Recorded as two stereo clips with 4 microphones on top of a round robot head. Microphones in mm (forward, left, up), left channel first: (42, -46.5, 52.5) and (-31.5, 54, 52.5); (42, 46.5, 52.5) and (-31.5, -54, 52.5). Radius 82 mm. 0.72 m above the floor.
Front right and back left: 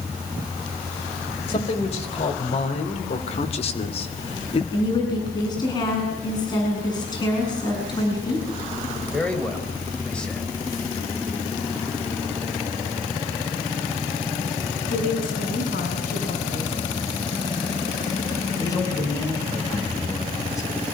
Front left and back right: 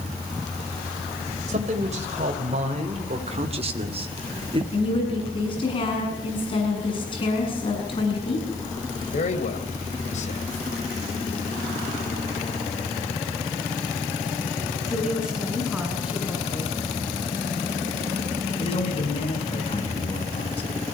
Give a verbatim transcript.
something which is called mind or consciousness. It, and you would be pleased to have, instead of this terrace of twenty feet? Very well, I said. We don't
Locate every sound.
1.5 s a man speaking: 95° right, 4 m; by 4.6 s 85° right, 1.7 m
4.7 s a woman speaking: 5° left, 7 m
9.1 s a man speaking: 30° left, 5 m
14.9 s a woman speaking: 40° right, 8.5 m
18.6 s a man speaking: 10° left, 5.5 m